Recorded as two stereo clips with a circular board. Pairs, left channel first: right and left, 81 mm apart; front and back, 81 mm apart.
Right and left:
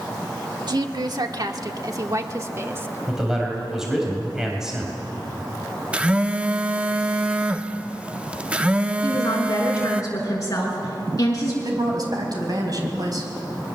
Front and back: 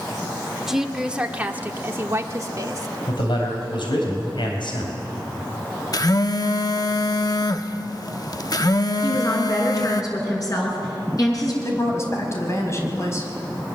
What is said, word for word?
Gene grew sarcastic as he wiped his face. But the letter was written and sent. He was on better terms with himself and his... They brought us back to the vanishing place.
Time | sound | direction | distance
0.7 | a woman speaking | 95° left | 1.7 m
3.1 | a man speaking | 5° left | 3.5 m
5.9 | a phone buzzing | 20° left | 0.8 m
9.0 | a woman speaking | 45° right | 6 m
11.6 | a woman speaking | 55° left | 4.5 m